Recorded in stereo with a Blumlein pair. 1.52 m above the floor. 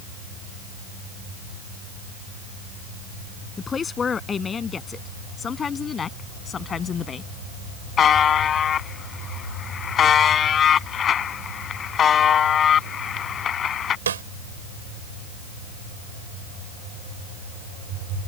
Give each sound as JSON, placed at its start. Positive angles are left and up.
{"t": 3.6, "sound": "a woman speaking", "azimuth_deg": 20}
{"t": 8.0, "sound": "a buzzer", "azimuth_deg": 25}
{"t": 14.1, "sound": "a snare drum", "azimuth_deg": -65}